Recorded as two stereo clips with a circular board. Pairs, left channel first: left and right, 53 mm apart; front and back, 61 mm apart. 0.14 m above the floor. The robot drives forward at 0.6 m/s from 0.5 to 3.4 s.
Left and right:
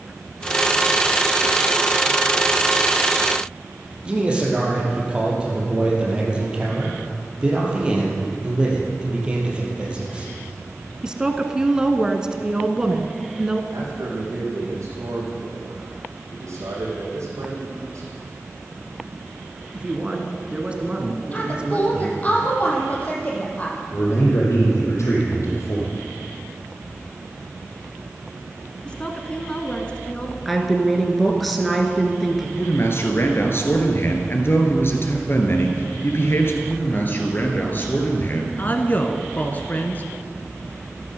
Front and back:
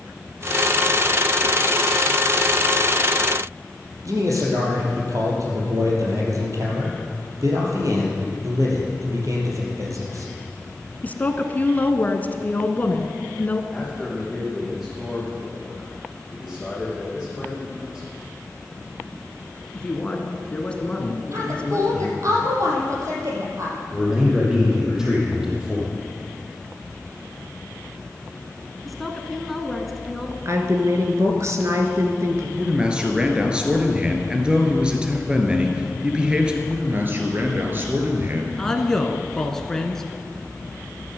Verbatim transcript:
Eating a cigar can be called to avoid the magazine counter. Then off the end, he lit it and began to think business. He spoke a few low words to the old woman. And the... After reviewing his storm, he decided that it's my business. If you want, here was the money. The remainder immediately retreated into the fort. He spoke a few low words to the old woman. I've been reading books and I've been thinking. The quartermaster ran down sword in hand, and though he was attacked by many, he behaved. The quartermaster ran down sword in hand. Adieu, false friends.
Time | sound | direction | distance
4.0 | a man speaking | 160° right | 3.5 m
11.0 | a woman speaking | 30° right | 1.2 m
13.7 | a man speaking | 100° right | 5 m
19.7 | a man speaking | 50° right | 1.9 m
21.3 | a woman speaking | 150° left | 4 m
23.9 | a man speaking | 100° left | 4 m
28.9 | a woman speaking | 90° left | 1.2 m
30.4 | a woman speaking | straight behind | 1.8 m
32.6 | a man speaking | 110° left | 2 m
36.7 | a man speaking | 130° left | 2.5 m
38.6 | a man speaking | 75° left | 1.4 m